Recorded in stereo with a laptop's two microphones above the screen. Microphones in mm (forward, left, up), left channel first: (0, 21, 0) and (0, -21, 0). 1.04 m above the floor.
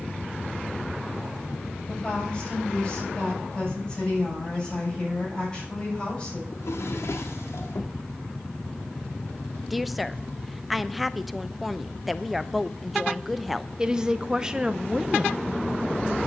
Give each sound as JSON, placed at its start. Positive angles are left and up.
{"t": 1.9, "sound": "a woman speaking", "side_deg": 25, "distance_m": 6.5}
{"t": 6.5, "sound": "a drawer", "side_deg": 80, "distance_m": 1.3}
{"t": 9.7, "sound": "a woman speaking", "side_deg": 0, "distance_m": 0.6}
{"t": 13.8, "sound": "a woman speaking", "side_deg": -15, "distance_m": 0.6}